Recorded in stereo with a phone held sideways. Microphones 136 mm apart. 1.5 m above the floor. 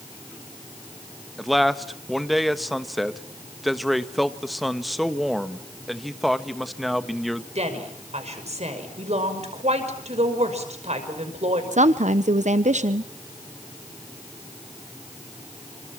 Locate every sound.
1.4 s a man speaking: centre (ahead or behind), 1.3 m
7.5 s a woman speaking: 60° right (ahead or behind), 6 m
11.7 s a woman speaking: 65° right (ahead or behind), 1.0 m